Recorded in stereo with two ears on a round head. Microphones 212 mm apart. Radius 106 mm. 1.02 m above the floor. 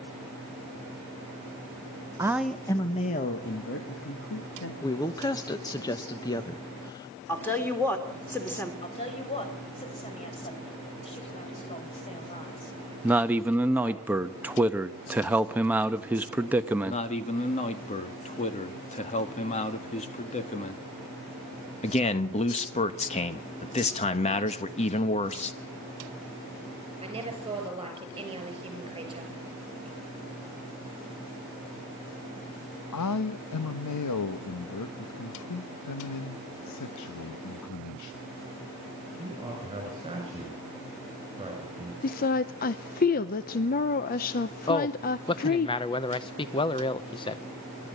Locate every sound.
2.2 s a man speaking: 15° right (ahead or behind), 1.0 m; by 4.7 s 60° left (ahead or behind), 2.5 m
4.8 s a woman speaking: 15° left (ahead or behind), 0.9 m
7.3 s a woman speaking: 10° left (ahead or behind), 3 m
8.8 s a woman speaking: 25° left (ahead or behind), 5.5 m
13.0 s a man speaking: 5° right (ahead or behind), 0.8 m
16.9 s a man speaking: 30° left (ahead or behind), 1.8 m
21.8 s a man speaking: 30° left (ahead or behind), 1.3 m
27.0 s a woman speaking: 20° right (ahead or behind), 6.5 m
32.9 s a man speaking: 80° left, 0.9 m
39.2 s a man speaking: 20° right (ahead or behind), 6.5 m
42.0 s a woman speaking: 35° left (ahead or behind), 0.6 m
44.7 s a man speaking: 20° left (ahead or behind), 0.6 m